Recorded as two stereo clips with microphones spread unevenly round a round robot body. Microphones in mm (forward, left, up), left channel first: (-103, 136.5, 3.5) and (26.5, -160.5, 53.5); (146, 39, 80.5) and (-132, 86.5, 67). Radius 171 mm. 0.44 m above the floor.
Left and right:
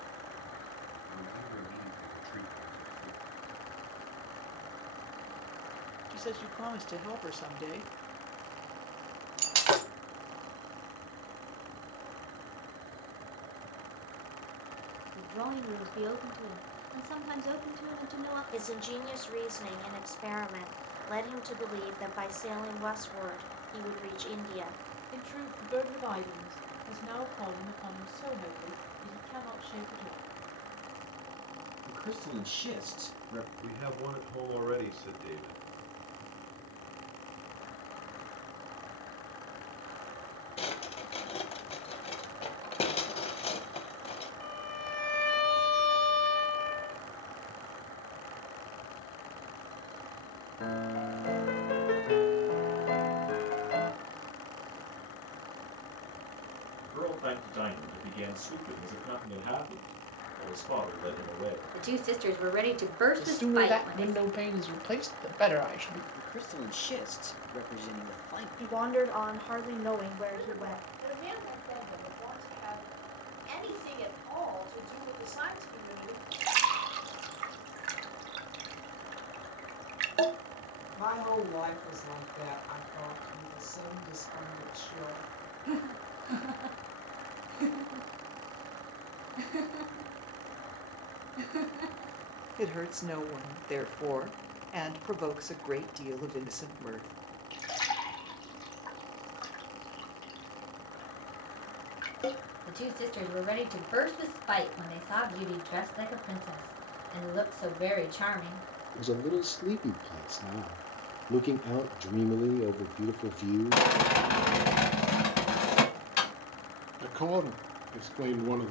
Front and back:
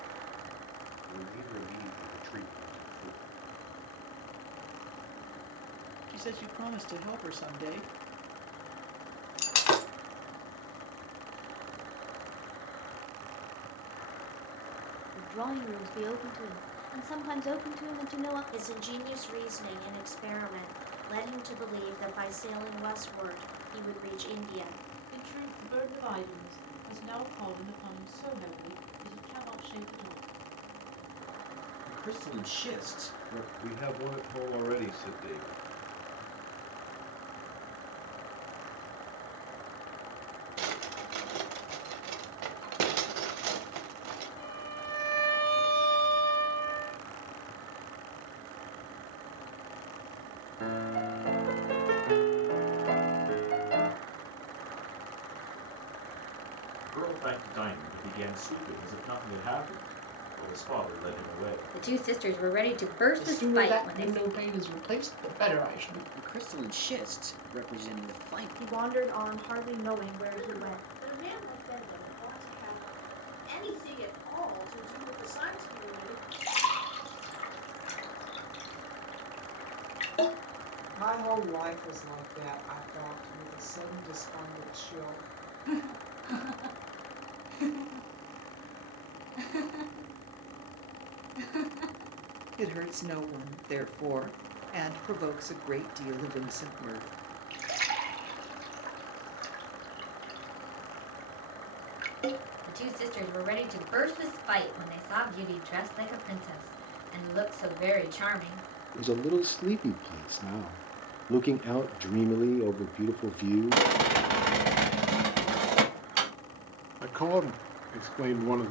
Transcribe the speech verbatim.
When we were meeting for the treatment before. She said she promised to help her someday. The drawing rooms be open to him, and sometimes open to him and to no other. His ingenious reasoning and experiment led him to believe that by sailing westward, he would reach India. In truth, the burden of idleness has now fallen upon him so heavily that he cannot shake it off. The crystalline schists rep- We have one at home already, said David. Back to dining and began sweeping as if nothing had happened, while his father led him away. The two sisters were ready to burst with spite that when window pane is replaced, the better I should be. The crystalline schists representing the fight. He wandered on, hardly knowing where he went. But a man like Bentham would want to have anything at all to do with the science community. My whole life was like that, I thought, with a sudden despondent chill. It hurts no one, therefore, and provokes a great deal of innocent mirth. The two sisters were ready to burst with spite when they saw Beauty dressed like a princess, and looked so very charming. It was a little sleepy place now, looking out dreamily over beautiful views. I caught him, exclaimed one of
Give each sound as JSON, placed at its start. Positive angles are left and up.
{"t": 1.1, "sound": "a man speaking", "azimuth_deg": 120, "distance_m": 3.5}
{"t": 6.1, "sound": "a man speaking", "azimuth_deg": -175, "distance_m": 1.2}
{"t": 9.4, "sound": "breaking glass", "azimuth_deg": -35, "distance_m": 1.2}
{"t": 15.2, "sound": "a woman speaking", "azimuth_deg": -105, "distance_m": 1.3}
{"t": 18.5, "sound": "a woman speaking", "azimuth_deg": -165, "distance_m": 1.7}
{"t": 25.1, "sound": "a woman speaking", "azimuth_deg": -160, "distance_m": 3.5}
{"t": 31.9, "sound": "a man speaking", "azimuth_deg": -145, "distance_m": 3.5}
{"t": 33.6, "sound": "a man speaking", "azimuth_deg": -40, "distance_m": 1.5}
{"t": 40.6, "sound": "a drawer", "azimuth_deg": -175, "distance_m": 0.8}
{"t": 44.4, "sound": "a violin", "azimuth_deg": -160, "distance_m": 3.0}
{"t": 50.6, "sound": "a piano", "azimuth_deg": 145, "distance_m": 1.5}
{"t": 56.9, "sound": "a man speaking", "azimuth_deg": -120, "distance_m": 4.0}
{"t": 61.7, "sound": "a woman speaking", "azimuth_deg": -40, "distance_m": 1.1}
{"t": 63.2, "sound": "a woman speaking", "azimuth_deg": -160, "distance_m": 2.0}
{"t": 66.2, "sound": "a man speaking", "azimuth_deg": 150, "distance_m": 1.0}
{"t": 68.6, "sound": "a woman speaking", "azimuth_deg": -160, "distance_m": 2.0}
{"t": 70.3, "sound": "a woman speaking", "azimuth_deg": -50, "distance_m": 1.7}
{"t": 76.3, "sound": "a splash", "azimuth_deg": -80, "distance_m": 0.9}
{"t": 81.0, "sound": "a woman speaking", "azimuth_deg": 125, "distance_m": 3.0}
{"t": 85.7, "sound": "laughter", "azimuth_deg": -135, "distance_m": 3.0}
{"t": 92.6, "sound": "a woman speaking", "azimuth_deg": -165, "distance_m": 1.2}
{"t": 97.5, "sound": "a splash", "azimuth_deg": 165, "distance_m": 1.3}
{"t": 102.7, "sound": "a woman speaking", "azimuth_deg": -175, "distance_m": 3.5}
{"t": 109.0, "sound": "a man speaking", "azimuth_deg": 75, "distance_m": 0.8}
{"t": 113.7, "sound": "a rattle", "azimuth_deg": 155, "distance_m": 0.9}
{"t": 117.0, "sound": "a man speaking", "azimuth_deg": -130, "distance_m": 0.7}